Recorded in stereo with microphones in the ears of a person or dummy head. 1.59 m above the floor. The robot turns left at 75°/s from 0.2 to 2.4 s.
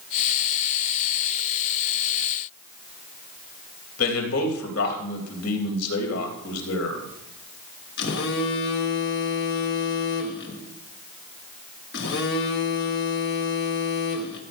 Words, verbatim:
They had both forgotten that the demon Zadok was there.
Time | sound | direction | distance
4.0 | a man speaking | 85° left | 3 m
8.0 | a phone buzzing | 55° left (ahead or behind) | 1.4 m